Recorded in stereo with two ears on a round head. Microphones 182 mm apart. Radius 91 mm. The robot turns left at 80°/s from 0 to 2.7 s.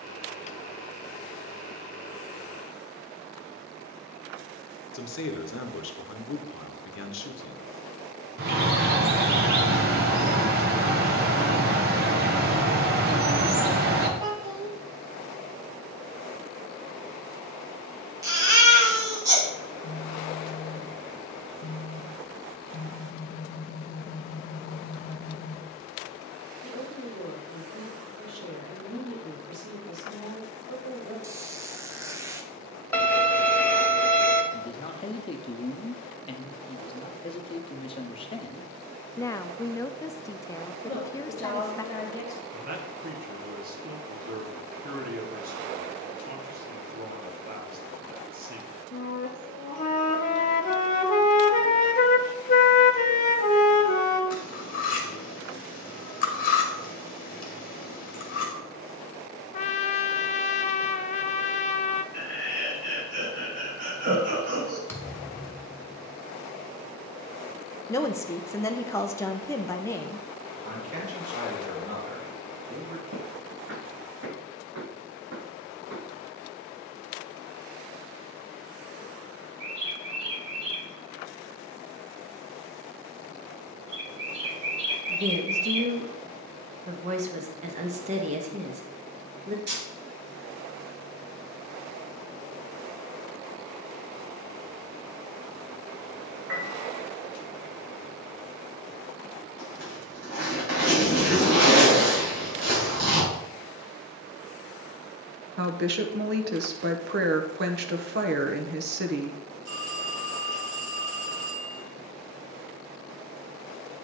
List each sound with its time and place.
4.9 s a man speaking: 70° left (ahead or behind), 0.9 m
8.4 s a bird: 50° right (ahead or behind), 1.1 m
14.2 s a child speaking: 20° right (ahead or behind), 1.6 m
18.2 s a baby crying: 15° right (ahead or behind), 2 m
19.6 s a phone buzzing: 45° left (ahead or behind), 1.2 m
26.6 s a woman speaking: 85° right, 3 m
31.2 s a squeak: 15° right (ahead or behind), 0.6 m
32.9 s a violin: 10° left (ahead or behind), 0.8 m
34.5 s a man speaking: 25° left (ahead or behind), 0.8 m
39.2 s a woman speaking: 15° left (ahead or behind), 0.5 m
40.8 s a woman speaking: 15° left (ahead or behind), 2.5 m
42.5 s a man speaking: 45° right (ahead or behind), 1.3 m
48.9 s a flute: 40° left (ahead or behind), 1.0 m
54.3 s cutlery clinking: 45° left (ahead or behind), 1.8 m
59.5 s a trumpet: 35° left (ahead or behind), 0.5 m
62.1 s laughter: 40° right (ahead or behind), 3.5 m
64.9 s a thud: 10° left (ahead or behind), 1.4 m
67.9 s a woman speaking: 15° left (ahead or behind), 0.7 m
70.6 s a man speaking: 40° right (ahead or behind), 3.5 m
73.1 s footsteps: 55° right (ahead or behind), 3.5 m; by 76.0 s 65° right (ahead or behind), 6.5 m
79.6 s a bird: 65° right (ahead or behind), 3.5 m
85.1 s a woman speaking: 35° right (ahead or behind), 1.1 m
89.7 s a camera shutter: 60° right (ahead or behind), 4.5 m
96.5 s a piano: 65° right (ahead or behind), 2.5 m
99.6 s a zipper: 55° right (ahead or behind), 4.5 m
105.6 s a woman speaking: 55° right (ahead or behind), 0.9 m
109.7 s a phone ringing: 65° right (ahead or behind), 2.5 m